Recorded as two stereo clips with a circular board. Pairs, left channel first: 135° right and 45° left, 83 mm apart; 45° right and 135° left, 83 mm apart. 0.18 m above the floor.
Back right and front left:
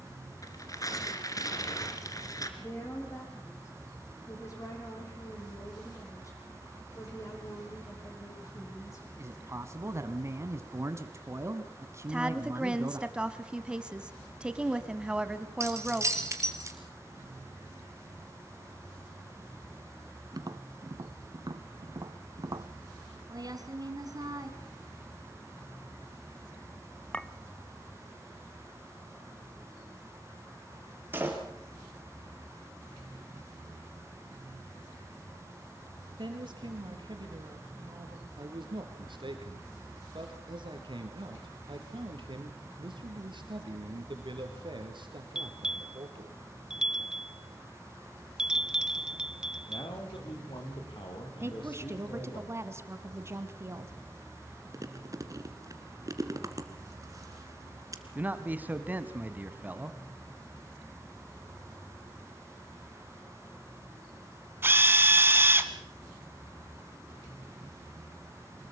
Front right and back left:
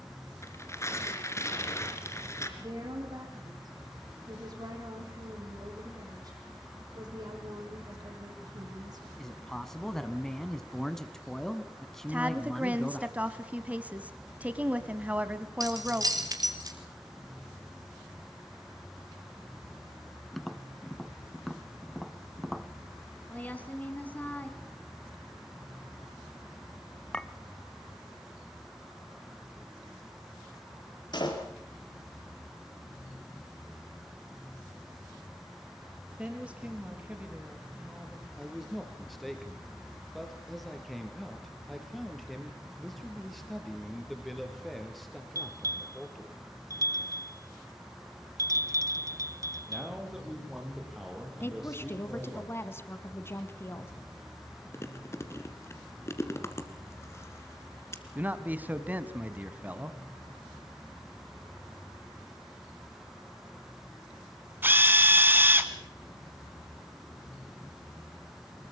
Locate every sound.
0.4 s tearing paper: 95° right, 2.5 m
2.6 s a woman speaking: 175° left, 6.5 m
9.2 s a man speaking: 40° left, 1.2 m
12.1 s a woman speaking: 100° left, 1.1 m
15.6 s keys jangling: 95° left, 3 m
20.3 s tapping: 45° left, 0.8 m
23.3 s a woman speaking: 25° left, 2.5 m
27.1 s a clink: 90° right, 0.8 m
31.1 s a door slam: 20° right, 3.5 m
36.2 s a woman speaking: 60° left, 5 m
38.4 s a man speaking: 45° left, 3.5 m
45.4 s a bell: 120° left, 0.5 m
49.7 s a man speaking: 140° right, 5.5 m
51.4 s a woman speaking: 5° left, 1.7 m
54.7 s chewing: 5° left, 1.8 m
58.1 s a man speaking: 90° left, 1.3 m
64.6 s a drill: 85° left, 1.5 m